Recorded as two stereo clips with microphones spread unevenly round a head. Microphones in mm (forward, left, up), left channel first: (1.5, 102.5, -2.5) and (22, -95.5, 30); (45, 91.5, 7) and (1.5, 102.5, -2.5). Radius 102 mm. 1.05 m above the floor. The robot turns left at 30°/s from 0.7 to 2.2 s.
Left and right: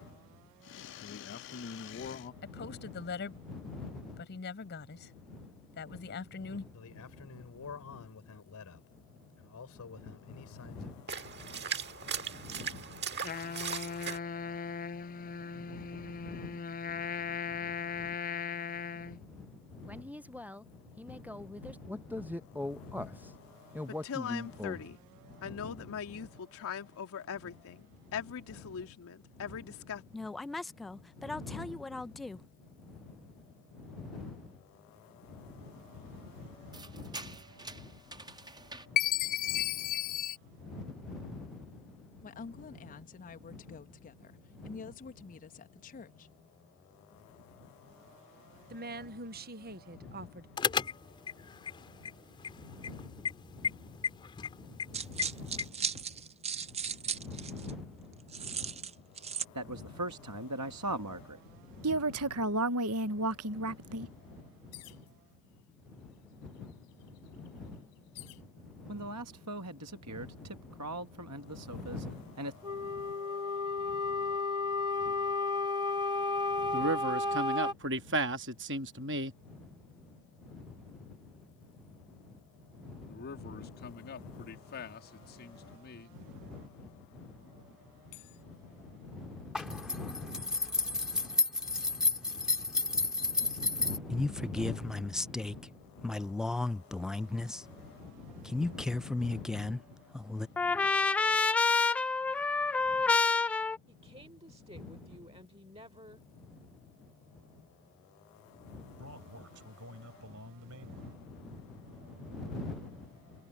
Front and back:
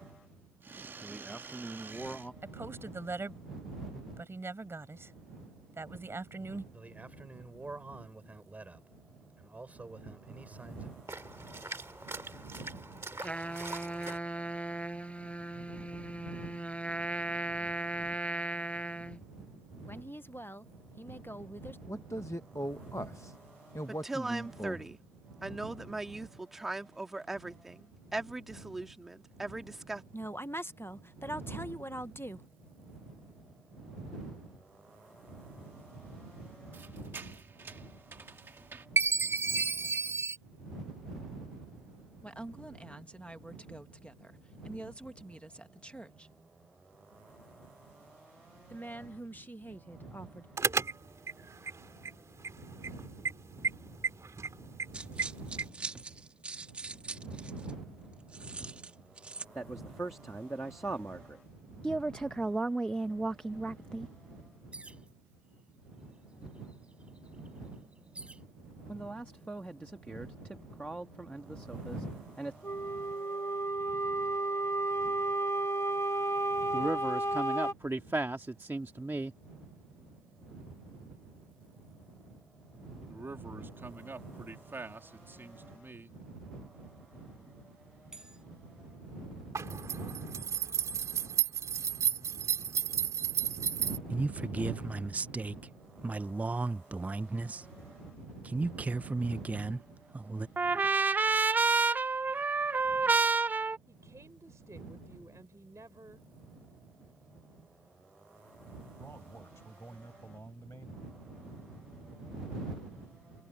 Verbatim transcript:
The afternoon wore on. I posted the letter, but he never got it. That was the afternoon. So the afternoon wore on without let up, and also without any signs of... When he is well, he may go whither... What does it owe us? You know, but what till I am thirty, I know that my youth will triumph over everything, every disillusionment, every disgust... No, I must go, but I'll tell you what I'll do. My uncle and aunt and I were to go together, and the others were to meet us at the church. The man whom she hated offered. That was the first time that I saw Margaret. He overtook her a long way in, walking rapidly. When the last foe had disappeared, Tip crawled from under the sofas, and it... The river is coming up pretty fast, it seems to me. The river is coming up pretty fast, it seems to me. Can you forgive my mistake, my long blindness? Can you care for me again? A li- He came to stay with you, and he never... Wrong works were going up along the main road.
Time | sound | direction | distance
1.0 | a man speaking | 100° left | ?
2.4 | a woman speaking | 140° left | ?
6.7 | a man speaking | 110° left | ?
11.1 | a splash | 125° right | ?
13.2 | a trumpet | 45° left | ?
19.9 | a woman speaking | 5° left | ?
21.9 | a man speaking | straight ahead | ?
23.9 | a woman speaking | 80° left | ?
30.1 | a woman speaking | 15° left | ?
36.7 | a squeak | 140° right | ?
39.0 | a chime | 145° left | ?
42.2 | a woman speaking | 55° left | ?
48.7 | a woman speaking | 65° right | ?
50.6 | an alarm | 165° left | ?
54.9 | a dropped coin | 115° right | ?
59.5 | a man speaking | 85° right | ?
61.8 | a woman speaking | 100° right | ?
64.7 | a bird | 100° left | ?
68.9 | a man speaking | 100° right | ?
72.6 | a flute | 15° right | ?
76.7 | a man speaking | 120° right | ?
83.1 | a man speaking | 135° left | ?
88.1 | a bell | 90° left | ?
89.5 | a zipper | 170° right | ?
94.1 | a man speaking | straight behind | ?
100.6 | a trumpet | 170° left | ?
103.9 | a woman speaking | 150° right | ?
109.0 | a man speaking | 70° right | ?